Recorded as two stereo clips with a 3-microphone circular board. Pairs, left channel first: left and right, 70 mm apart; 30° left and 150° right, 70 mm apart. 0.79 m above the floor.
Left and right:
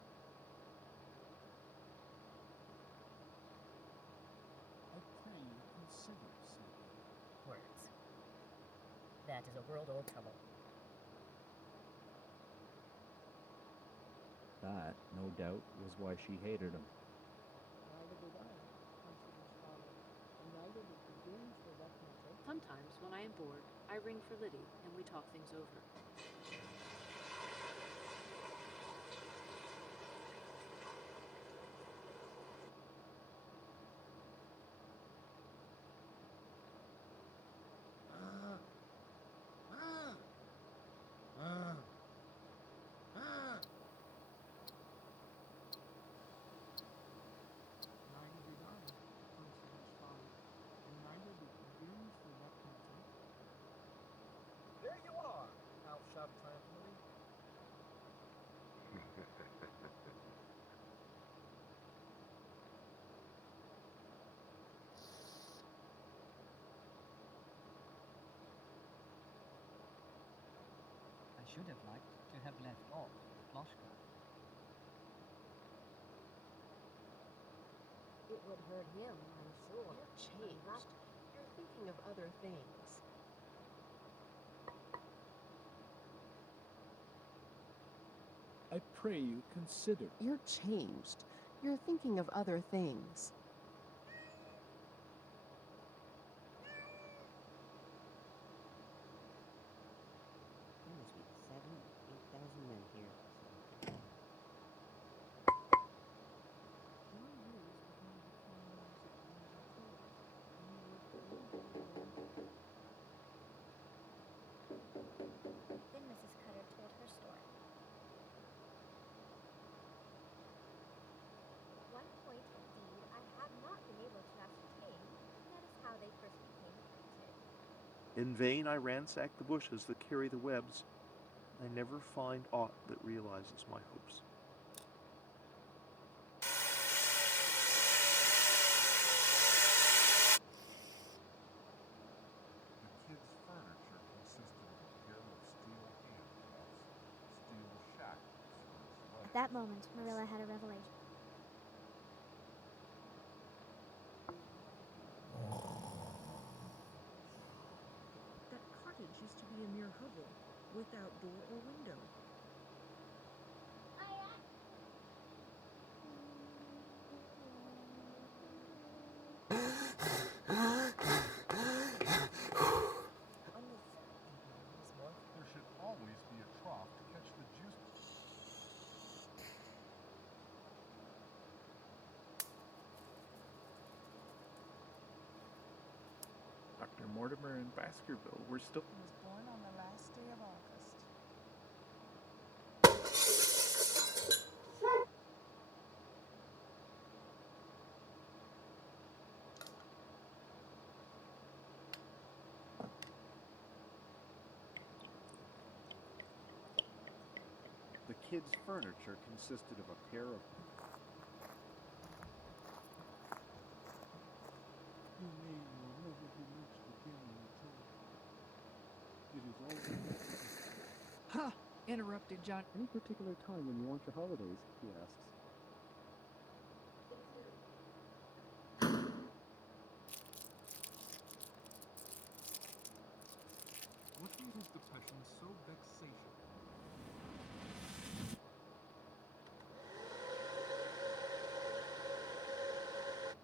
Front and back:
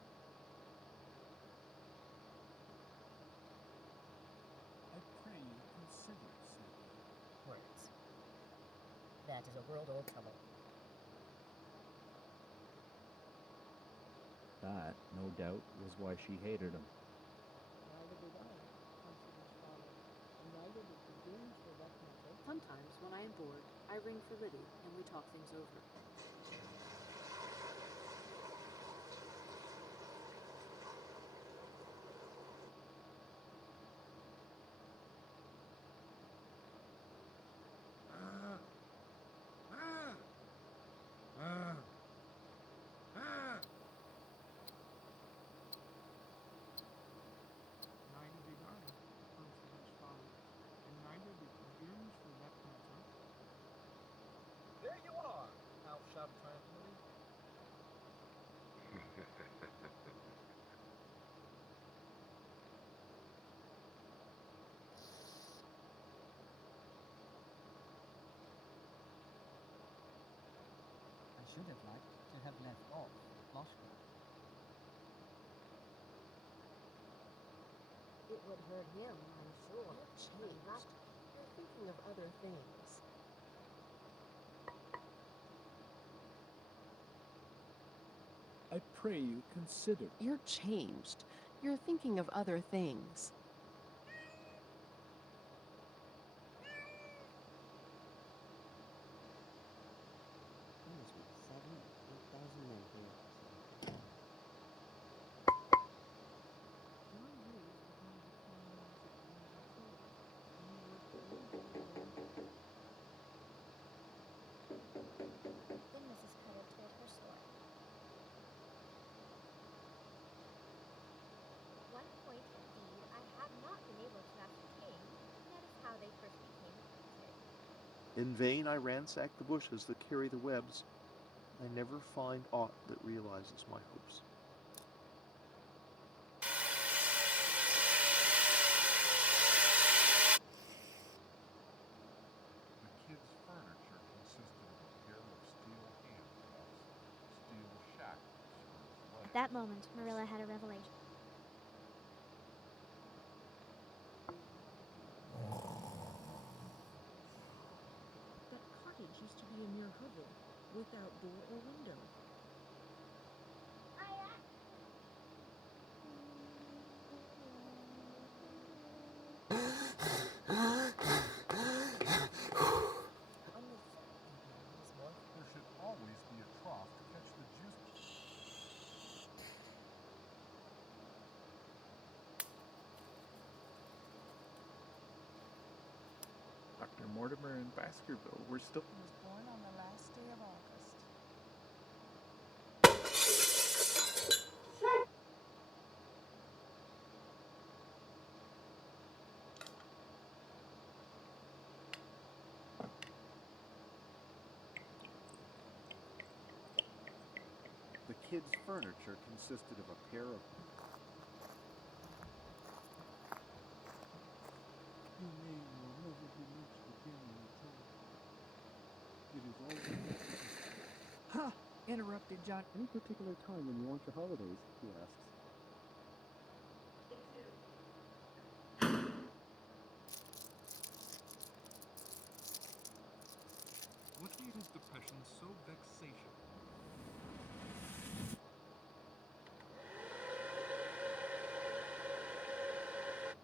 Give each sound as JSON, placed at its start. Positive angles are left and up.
{"t": 4.9, "sound": "a man speaking", "azimuth_deg": 85}
{"t": 7.5, "sound": "a man speaking", "azimuth_deg": -155}
{"t": 10.1, "sound": "tapping", "azimuth_deg": 75}
{"t": 14.6, "sound": "a man speaking", "azimuth_deg": -120}
{"t": 17.9, "sound": "a woman speaking", "azimuth_deg": 50}
{"t": 22.4, "sound": "a woman speaking", "azimuth_deg": 10}
{"t": 25.9, "sound": "a toilet flushing", "azimuth_deg": -175}
{"t": 38.1, "sound": "a scream", "azimuth_deg": 90}
{"t": 43.6, "sound": "ticking", "azimuth_deg": 85}
{"t": 48.1, "sound": "a woman speaking", "azimuth_deg": 105}
{"t": 54.8, "sound": "a man speaking", "azimuth_deg": 140}
{"t": 58.8, "sound": "laughter", "azimuth_deg": 125}
{"t": 64.9, "sound": "tearing paper", "azimuth_deg": 60}
{"t": 71.4, "sound": "a man speaking", "azimuth_deg": 15}
{"t": 78.3, "sound": "a woman speaking", "azimuth_deg": 60}
{"t": 79.9, "sound": "a woman speaking", "azimuth_deg": 15}
{"t": 84.7, "sound": "frying", "azimuth_deg": -70}
{"t": 88.7, "sound": "a man speaking", "azimuth_deg": -130}
{"t": 90.2, "sound": "a woman speaking", "azimuth_deg": 125}
{"t": 94.1, "sound": "a cat meowing", "azimuth_deg": -55}
{"t": 100.9, "sound": "a man speaking", "azimuth_deg": 30}
{"t": 103.7, "sound": "a door slam", "azimuth_deg": 40}
{"t": 105.5, "sound": "frying", "azimuth_deg": 50}
{"t": 107.1, "sound": "a woman speaking", "azimuth_deg": 100}
{"t": 111.1, "sound": "knocking", "azimuth_deg": 75}
{"t": 115.9, "sound": "a woman speaking", "azimuth_deg": -160}
{"t": 121.9, "sound": "a woman speaking", "azimuth_deg": 145}
{"t": 128.2, "sound": "a man speaking", "azimuth_deg": 35}
{"t": 134.7, "sound": "a camera shutter", "azimuth_deg": 0}
{"t": 136.4, "sound": "hammering", "azimuth_deg": 140}
{"t": 140.5, "sound": "tearing paper", "azimuth_deg": -115}
{"t": 142.8, "sound": "a man speaking", "azimuth_deg": 135}
{"t": 149.2, "sound": "a woman speaking", "azimuth_deg": -75}
{"t": 154.3, "sound": "snoring", "azimuth_deg": 70}
{"t": 158.5, "sound": "a woman speaking", "azimuth_deg": 40}
{"t": 164.0, "sound": "a child speaking", "azimuth_deg": -95}
{"t": 166.0, "sound": "singing", "azimuth_deg": 120}
{"t": 169.5, "sound": "breathing", "azimuth_deg": -130}
{"t": 173.5, "sound": "a woman speaking", "azimuth_deg": -130}
{"t": 175.3, "sound": "a man speaking", "azimuth_deg": -20}
{"t": 177.9, "sound": "cutlery clinking", "azimuth_deg": 125}
{"t": 179.4, "sound": "a gunshot", "azimuth_deg": 55}
{"t": 182.4, "sound": "a pop", "azimuth_deg": -80}
{"t": 186.8, "sound": "a man speaking", "azimuth_deg": 45}
{"t": 188.9, "sound": "a woman speaking", "azimuth_deg": -125}
{"t": 192.8, "sound": "breaking glass", "azimuth_deg": -65}
{"t": 199.6, "sound": "crushing", "azimuth_deg": 110}
{"t": 201.9, "sound": "tapping", "azimuth_deg": -70}
{"t": 204.8, "sound": "dripping", "azimuth_deg": -95}
{"t": 208.1, "sound": "a man speaking", "azimuth_deg": 155}
{"t": 210.5, "sound": "footsteps", "azimuth_deg": -145}
{"t": 215.2, "sound": "a man speaking", "azimuth_deg": -30}
{"t": 219.7, "sound": "a splash", "azimuth_deg": 130}
{"t": 221.3, "sound": "a woman speaking", "azimuth_deg": -170}
{"t": 222.7, "sound": "a man speaking", "azimuth_deg": 165}
{"t": 227.1, "sound": "a door slam", "azimuth_deg": 115}
{"t": 230.1, "sound": "crumpling", "azimuth_deg": 30}
{"t": 234.2, "sound": "a man speaking", "azimuth_deg": 120}
{"t": 236.4, "sound": "an explosion", "azimuth_deg": -20}
{"t": 239.5, "sound": "a hair dryer", "azimuth_deg": -80}